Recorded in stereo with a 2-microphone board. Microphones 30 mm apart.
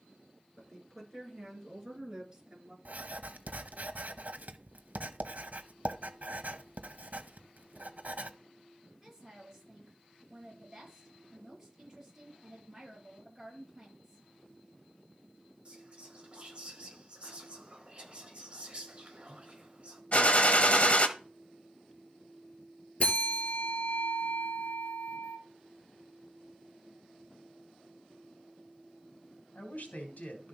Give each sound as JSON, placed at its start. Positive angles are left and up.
{"t": 0.6, "sound": "a woman speaking", "side_deg": 10, "distance_m": 5.0}
{"t": 2.9, "sound": "writing", "side_deg": -65, "distance_m": 0.9}
{"t": 9.0, "sound": "a woman speaking", "side_deg": -15, "distance_m": 8.5}
{"t": 15.7, "sound": "whispering", "side_deg": -35, "distance_m": 5.0}
{"t": 20.1, "sound": "a gunshot", "side_deg": 50, "distance_m": 1.1}
{"t": 23.0, "sound": "a bell", "side_deg": 40, "distance_m": 1.6}
{"t": 29.6, "sound": "a woman speaking", "side_deg": 60, "distance_m": 3.0}